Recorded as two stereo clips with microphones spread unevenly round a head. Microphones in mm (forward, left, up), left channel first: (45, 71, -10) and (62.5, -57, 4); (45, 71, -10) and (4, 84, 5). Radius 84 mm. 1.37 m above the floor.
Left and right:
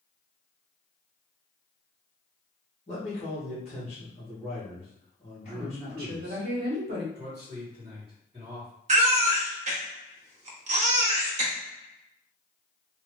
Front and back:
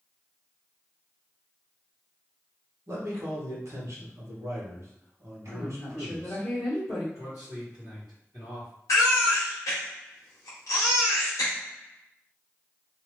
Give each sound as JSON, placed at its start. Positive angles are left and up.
{"t": 2.9, "sound": "a man speaking", "azimuth_deg": 155, "distance_m": 1.4}
{"t": 5.5, "sound": "a woman speaking", "azimuth_deg": -85, "distance_m": 1.1}
{"t": 7.2, "sound": "a man speaking", "azimuth_deg": -150, "distance_m": 1.6}
{"t": 8.9, "sound": "a baby crying", "azimuth_deg": -65, "distance_m": 0.9}